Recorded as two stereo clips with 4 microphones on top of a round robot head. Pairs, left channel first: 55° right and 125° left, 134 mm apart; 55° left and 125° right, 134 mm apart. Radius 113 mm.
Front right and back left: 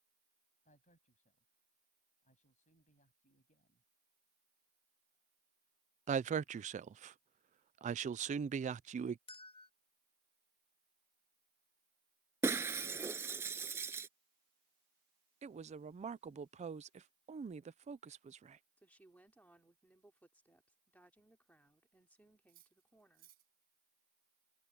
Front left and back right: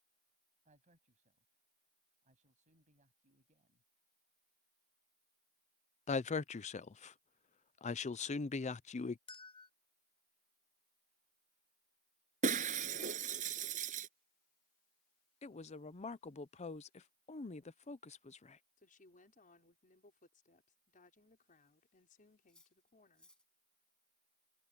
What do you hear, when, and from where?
0.7 s a man speaking: 90° right
6.1 s a man speaking: 90° left
9.3 s a bell: straight ahead
12.4 s breaking glass: 160° right
15.4 s a woman speaking: 90° left
18.8 s a woman speaking: 25° left
22.5 s cutlery clinking: 140° left